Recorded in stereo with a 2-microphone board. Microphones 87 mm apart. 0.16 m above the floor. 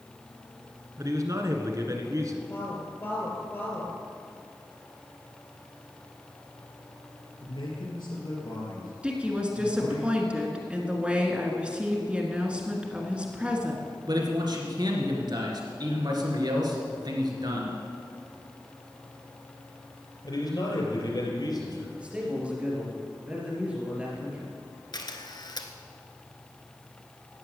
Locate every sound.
1.0 s a man speaking: 45° right (ahead or behind), 1.4 m
2.5 s a woman speaking: 30° left (ahead or behind), 2 m
7.4 s a man speaking: 70° left (ahead or behind), 3.5 m
9.0 s a woman speaking: 15° right (ahead or behind), 1.6 m
14.1 s a man speaking: 60° right (ahead or behind), 2.5 m
20.2 s a man speaking: 55° left (ahead or behind), 3.5 m
22.0 s a man speaking: 15° right (ahead or behind), 3.5 m
24.9 s a camera shutter: 60° left (ahead or behind), 1.1 m